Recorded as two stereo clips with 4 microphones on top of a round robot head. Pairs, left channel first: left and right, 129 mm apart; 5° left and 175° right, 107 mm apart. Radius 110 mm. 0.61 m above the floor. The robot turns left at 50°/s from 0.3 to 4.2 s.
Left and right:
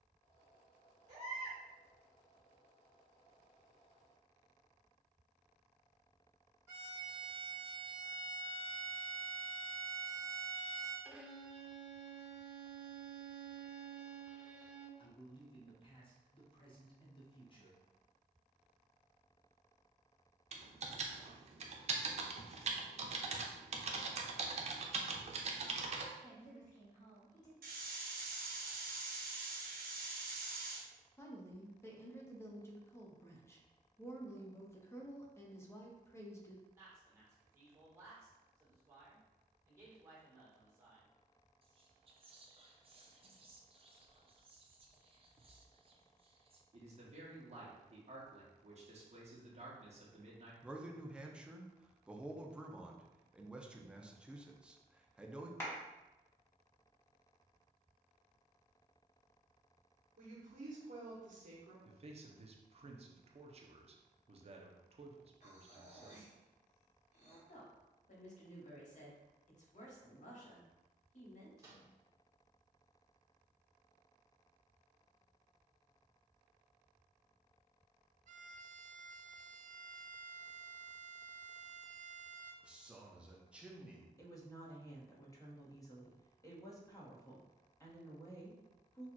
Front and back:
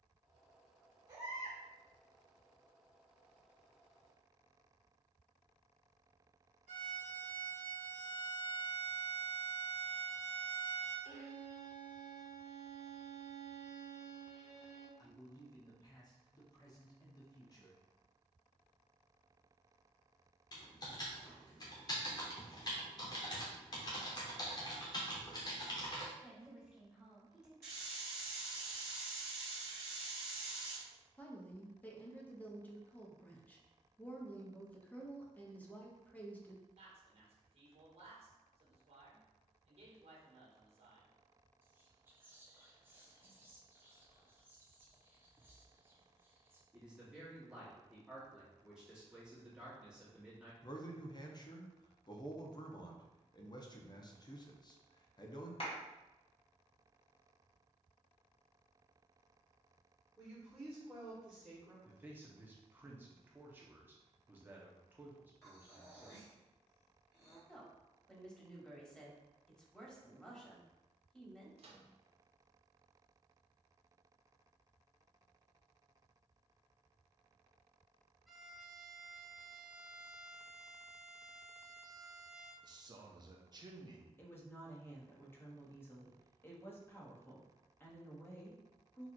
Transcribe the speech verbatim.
I will live in the past, the present, and the future. When Lewis came home, he did. Finally, they entered the village of Cold Branch. Warmly, both the colonel and his wife praised his. That's the master thief, old lass, said the squire, and gave his wife a nudge on the side. It is the very light of the arc lamp which displaces the darkness of the midnight. Northern New Hampshire, the whole of Vermont, and western Massachusetts had no. Will you please coil up the steak-room? The face of this prince of torturers was that of Teufelsbrot himself. So, when Mister Newberry said, "It's worse than Russia," he meant it. Son is a chimney. It was not a hand that would tremble easily. It was powerful, and in a way,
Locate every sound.
1.1 s a baby crying: 120° right, 2.5 m; by 1.6 s 150° right, 2.5 m
6.7 s a violin: 160° right, 1.5 m
11.1 s a violin: 5° right, 0.9 m
15.0 s a man speaking: 50° left, 1.3 m
20.5 s typing on a keyboard: 50° right, 0.7 m
26.2 s a woman speaking: 95° left, 1.7 m
27.6 s a hiss: 100° right, 2 m
31.2 s a woman speaking: 60° left, 1.1 m
36.8 s a man speaking: 160° right, 1.8 m
41.6 s whispering: 110° right, 0.9 m
46.7 s a man speaking: 95° right, 1.6 m
50.6 s a man speaking: 10° right, 0.8 m
55.6 s a clap: 20° left, 1.9 m
60.2 s a woman speaking: 90° right, 1.6 m
61.9 s a man speaking: 105° right, 0.8 m
65.4 s breathing: 65° left, 2.5 m
67.5 s a woman speaking: 90° left, 1.7 m
71.6 s a microwave: 155° right, 0.9 m
78.3 s a violin: 85° right, 0.5 m
82.6 s a man speaking: 165° right, 0.9 m
84.2 s a woman speaking: 55° left, 1.3 m